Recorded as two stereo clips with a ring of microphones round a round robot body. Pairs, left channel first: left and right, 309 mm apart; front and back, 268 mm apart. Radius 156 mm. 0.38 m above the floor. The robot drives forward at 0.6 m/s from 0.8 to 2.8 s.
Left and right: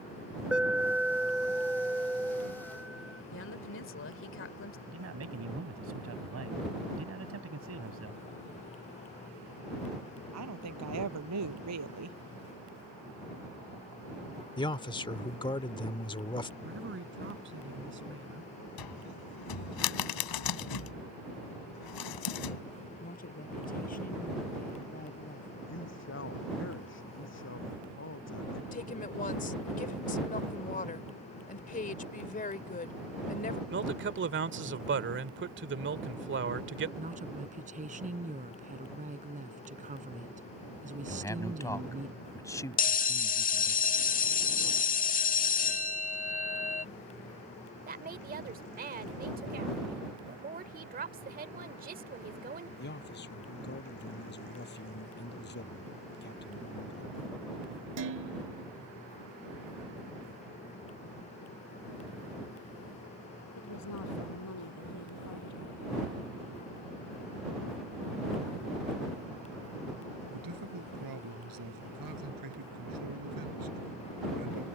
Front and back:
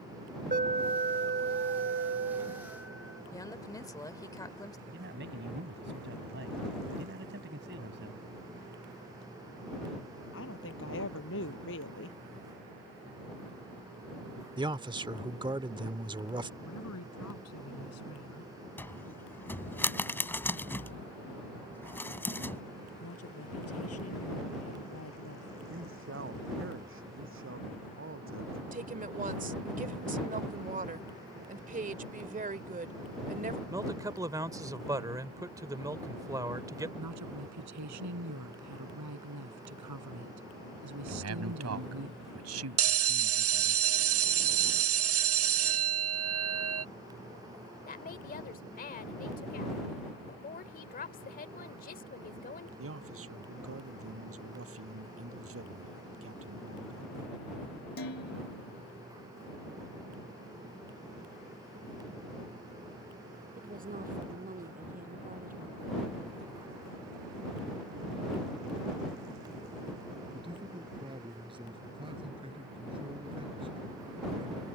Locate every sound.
0.5 s an alarm: 175° right
3.3 s a woman speaking: 70° left
4.9 s a man speaking: 130° right
10.3 s a woman speaking: 55° right
14.6 s a man speaking: 140° left
16.6 s a man speaking: 40° right
18.8 s a cupboard door: 80° left
23.0 s a woman speaking: 25° left
25.7 s a man speaking: 140° left
28.7 s a woman speaking: 140° left
33.7 s a man speaking: 110° right
37.0 s a woman speaking: 155° right
41.1 s a man speaking: 170° left
42.8 s a bell: 150° left
47.9 s a woman speaking: 45° right
52.8 s a man speaking: 145° left
58.0 s dishes clattering: 50° right
63.6 s a woman speaking: 125° left
70.3 s a man speaking: 105° right